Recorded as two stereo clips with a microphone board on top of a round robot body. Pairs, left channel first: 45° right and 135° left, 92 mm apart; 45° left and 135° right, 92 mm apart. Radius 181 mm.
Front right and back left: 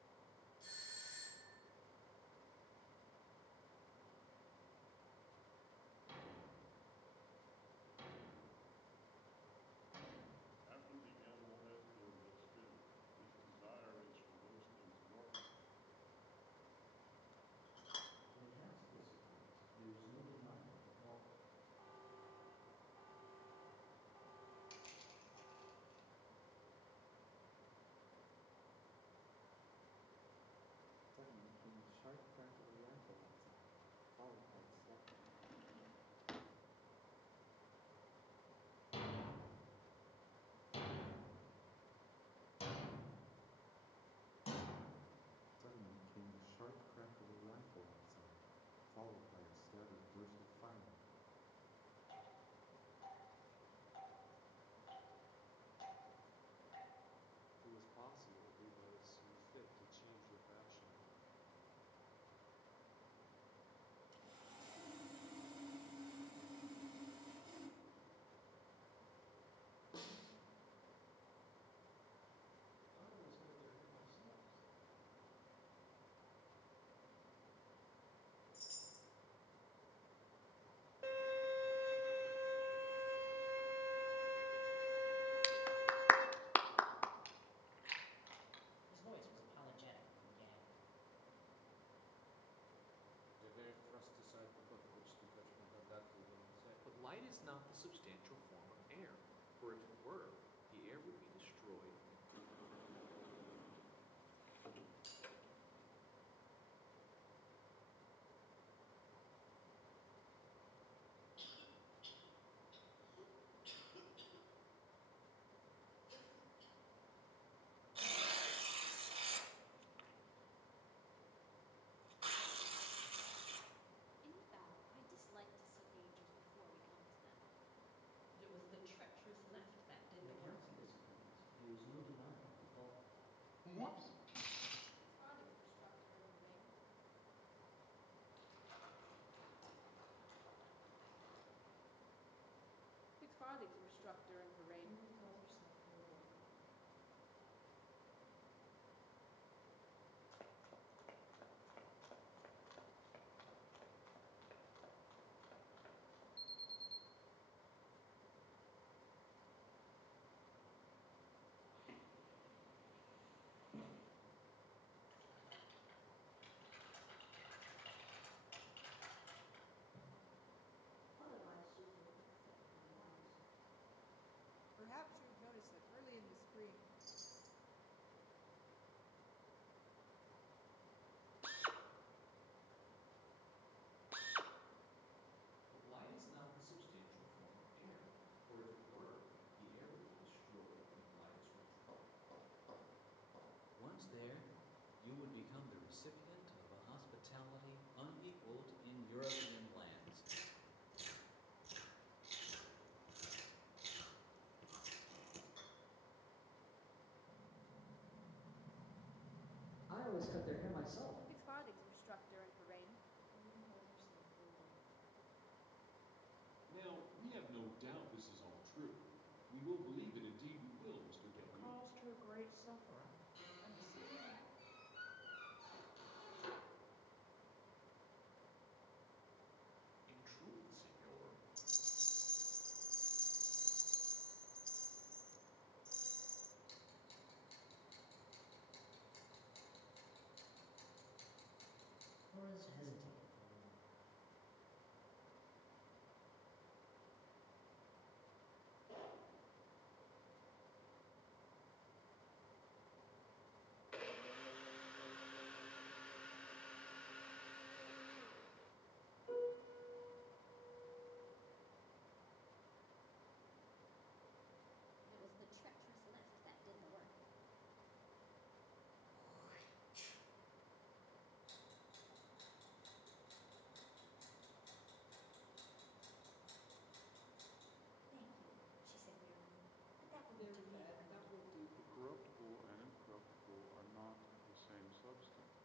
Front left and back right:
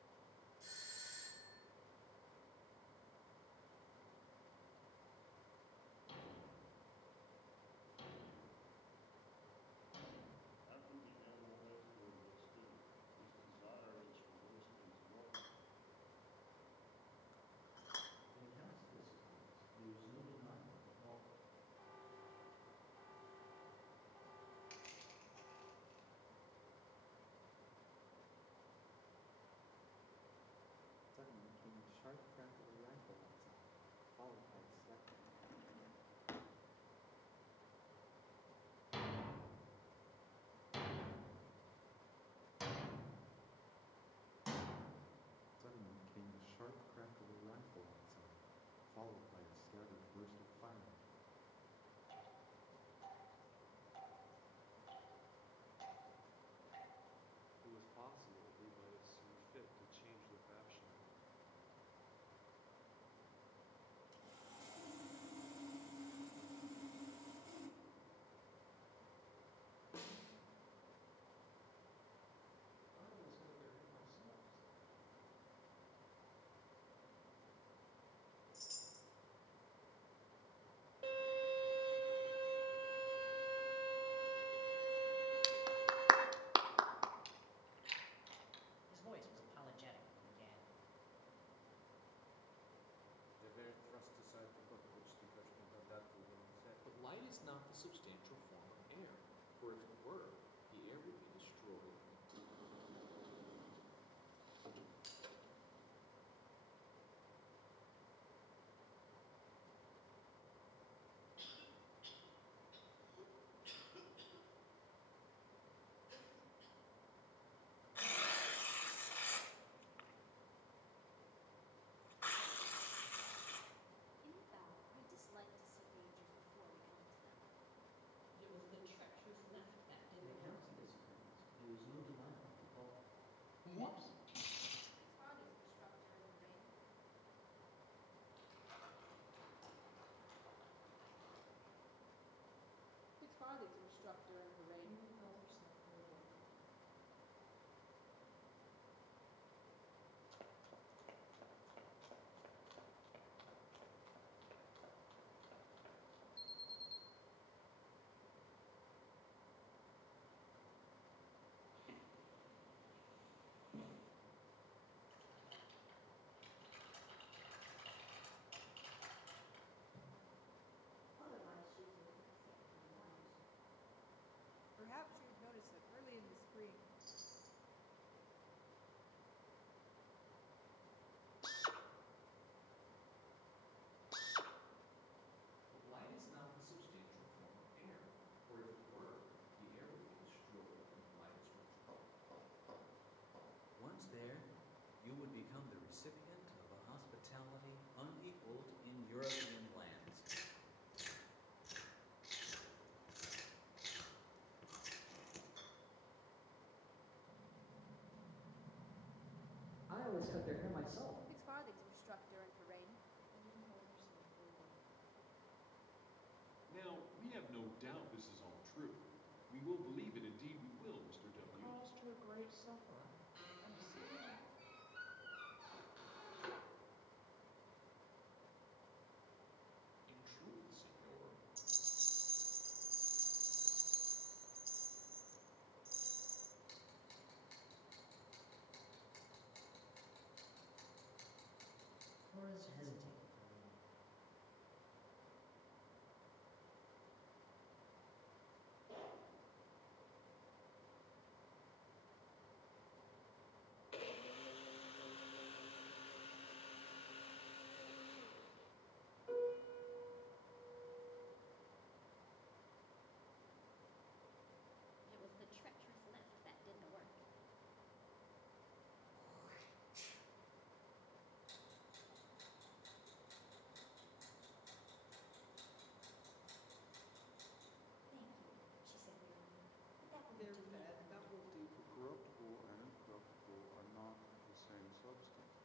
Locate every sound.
0.6 s a doorbell: 80° right, 5 m
6.1 s a thud: 65° left, 1.8 m
10.7 s a man speaking: 60° left, 2 m
15.3 s a rattle: 15° right, 1.2 m
18.3 s a man speaking: 40° right, 7 m
21.7 s a buzzer: 40° right, 7.5 m
24.7 s crushing: 30° right, 3 m
31.1 s a man speaking: 145° left, 1.4 m
35.1 s a drawer: 30° left, 0.7 m
38.9 s a thud: 45° right, 2 m
45.6 s a man speaking: 35° right, 1.7 m
52.1 s dripping: 90° right, 3.5 m
57.6 s a man speaking: 65° right, 1.2 m
64.1 s sawing: straight behind, 2.5 m
69.9 s a snare drum: 15° right, 2 m
72.9 s a man speaking: 40° right, 6 m
78.5 s a chime: 45° right, 3 m
81.0 s a violin: 165° right, 1.2 m
85.4 s a clap: 115° right, 0.9 m
87.2 s chewing: 155° right, 1.6 m
88.9 s a man speaking: 45° right, 2.5 m
93.4 s a man speaking: 95° left, 1.5 m
96.8 s a man speaking: 60° left, 1.4 m
102.3 s a sliding door: 115° right, 0.7 m
105.0 s a bell: 45° right, 8.5 m
111.4 s a cough: 65° right, 6.5 m
118.0 s tearing paper: 115° left, 1.5 m
124.2 s a woman speaking: 125° right, 1.6 m
128.3 s a woman speaking: 130° right, 3.5 m
130.2 s a man speaking: 60° right, 3.5 m
133.7 s breaking glass: 35° left, 1.0 m
135.0 s a woman speaking: 45° right, 4 m
138.4 s crumpling: 50° right, 7.5 m
143.2 s a woman speaking: 125° right, 1.2 m
144.8 s a woman speaking: 65° right, 5.5 m
150.3 s running footsteps: 110° right, 0.7 m
156.4 s an alarm: 120° right, 2 m
161.7 s footsteps: 120° right, 3 m; by 164.1 s 145° right, 2 m
165.1 s typing on a keyboard: 115° right, 4.5 m
171.2 s a woman speaking: 70° right, 8 m
174.8 s a woman speaking: 5° right, 1.3 m
177.0 s a chime: 175° right, 1.3 m
181.4 s a drill: 70° left, 1.0 m
185.7 s a man speaking: 65° right, 6.5 m
191.9 s tapping: 70° right, 6 m
193.8 s a man speaking: 10° right, 1.6 m
199.2 s chewing: 135° left, 1.4 m
205.6 s a rattle: 85° right, 4 m
207.3 s an explosion: 90° right, 2 m
209.9 s a man speaking: 75° right, 2 m
211.3 s a woman speaking: 95° right, 1.1 m
213.3 s a woman speaking: 60° right, 3 m
216.7 s a man speaking: 125° left, 1.4 m
221.4 s a woman speaking: 110° right, 2 m
223.3 s a squeak: 60° right, 3 m
230.1 s a man speaking: 165° right, 2.5 m
231.6 s a rattle: 125° right, 0.6 m
236.7 s ticking: 35° right, 5.5 m
242.3 s a man speaking: 85° right, 3.5 m
248.9 s knocking: 85° right, 6 m
253.9 s a blender: 35° left, 0.6 m
259.3 s a piano: 60° right, 3.5 m
265.1 s a woman speaking: 115° left, 1.7 m
269.1 s throat clearing: 75° right, 4 m
271.4 s ticking: 80° right, 8 m
278.1 s a woman speaking: 165° right, 3 m
280.4 s a woman speaking: 45° right, 1.8 m
281.8 s a man speaking: 75° left, 1.3 m